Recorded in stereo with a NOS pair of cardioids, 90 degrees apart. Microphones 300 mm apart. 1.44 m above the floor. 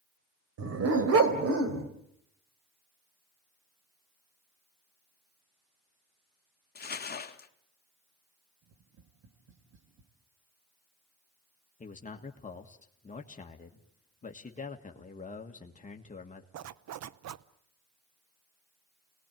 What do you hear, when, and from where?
0.6 s a dog barking: 60° right, 3 m; by 1.9 s 45° right, 3.5 m
6.8 s crumpling: 30° left, 1.8 m
8.6 s tapping: 60° right, 3.5 m
11.8 s a man speaking: 25° left, 1.8 m
16.5 s a zipper: 65° right, 0.8 m